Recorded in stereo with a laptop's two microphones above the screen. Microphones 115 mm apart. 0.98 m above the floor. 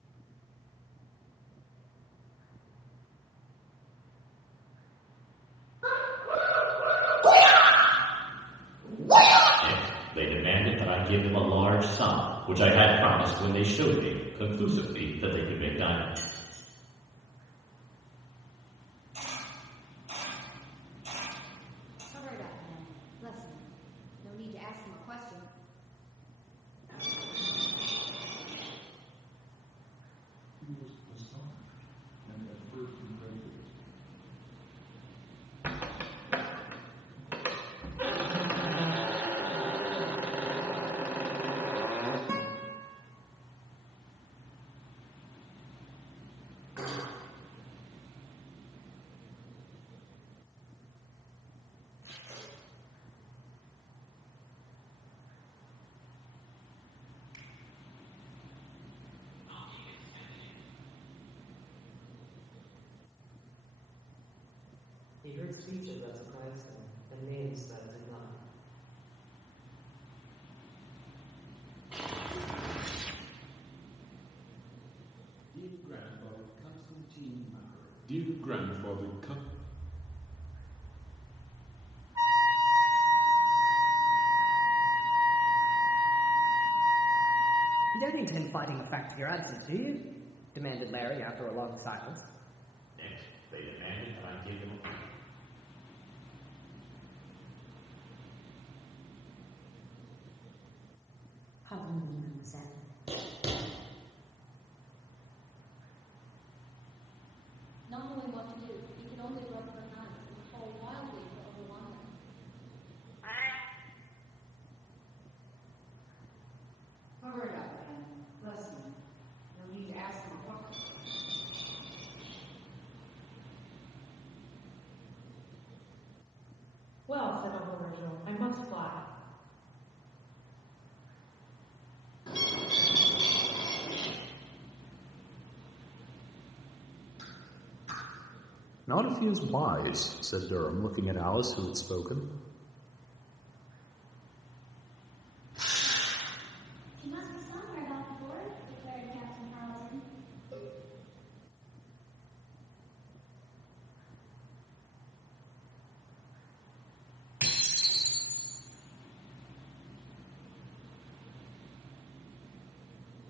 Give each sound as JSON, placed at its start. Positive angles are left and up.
{"t": 5.8, "sound": "a scream", "side_deg": -25, "distance_m": 3.0}
{"t": 7.2, "sound": "a shout", "side_deg": -40, "distance_m": 1.2}
{"t": 9.6, "sound": "a man speaking", "side_deg": -65, "distance_m": 1.8}
{"t": 16.1, "sound": "keys jangling", "side_deg": -75, "distance_m": 2.0}
{"t": 19.1, "sound": "a camera shutter", "side_deg": -85, "distance_m": 2.5}
{"t": 22.1, "sound": "a woman speaking", "side_deg": 0, "distance_m": 0.7}
{"t": 26.9, "sound": "a bird", "side_deg": -25, "distance_m": 2.5}
{"t": 30.6, "sound": "a man speaking", "side_deg": -75, "distance_m": 2.5}
{"t": 35.6, "sound": "a squeak", "side_deg": -15, "distance_m": 0.6}
{"t": 42.3, "sound": "a guitar", "side_deg": -25, "distance_m": 0.7}
{"t": 46.8, "sound": "cutlery clinking", "side_deg": -15, "distance_m": 4.0}
{"t": 52.0, "sound": "tape being pulled", "side_deg": -25, "distance_m": 2.0}
{"t": 57.3, "sound": "a finger snap", "side_deg": 50, "distance_m": 1.7}
{"t": 59.5, "sound": "whispering", "side_deg": 50, "distance_m": 0.7}
{"t": 65.2, "sound": "a man speaking", "side_deg": -30, "distance_m": 3.0}
{"t": 71.9, "sound": "a whoosh", "side_deg": -10, "distance_m": 0.6}
{"t": 75.5, "sound": "a man speaking", "side_deg": 10, "distance_m": 1.1}
{"t": 78.1, "sound": "a man speaking", "side_deg": 0, "distance_m": 1.6}
{"t": 79.5, "sound": "an explosion", "side_deg": -55, "distance_m": 0.8}
{"t": 82.2, "sound": "a trumpet", "side_deg": -25, "distance_m": 1.0}
{"t": 87.9, "sound": "a man speaking", "side_deg": 20, "distance_m": 0.5}
{"t": 93.0, "sound": "a man speaking", "side_deg": -35, "distance_m": 2.5}
{"t": 94.8, "sound": "a cupboard door", "side_deg": -40, "distance_m": 2.5}
{"t": 101.7, "sound": "a woman speaking", "side_deg": 25, "distance_m": 1.0}
{"t": 103.1, "sound": "writing", "side_deg": -65, "distance_m": 1.2}
{"t": 107.9, "sound": "a woman speaking", "side_deg": -45, "distance_m": 2.5}
{"t": 113.2, "sound": "a cat meowing", "side_deg": 15, "distance_m": 0.5}
{"t": 117.2, "sound": "a woman speaking", "side_deg": -35, "distance_m": 2.5}
{"t": 120.6, "sound": "a bird", "side_deg": -50, "distance_m": 1.5}
{"t": 127.1, "sound": "a woman speaking", "side_deg": 55, "distance_m": 1.7}
{"t": 132.3, "sound": "a bird", "side_deg": 40, "distance_m": 0.9}
{"t": 137.2, "sound": "a clap", "side_deg": -85, "distance_m": 4.0}
{"t": 138.9, "sound": "a man speaking", "side_deg": 35, "distance_m": 0.6}
{"t": 145.5, "sound": "a drill", "side_deg": -40, "distance_m": 2.5}
{"t": 147.0, "sound": "a woman speaking", "side_deg": -65, "distance_m": 4.0}
{"t": 150.5, "sound": "a cowbell", "side_deg": -30, "distance_m": 1.8}
{"t": 157.4, "sound": "dishes clattering", "side_deg": -20, "distance_m": 2.5}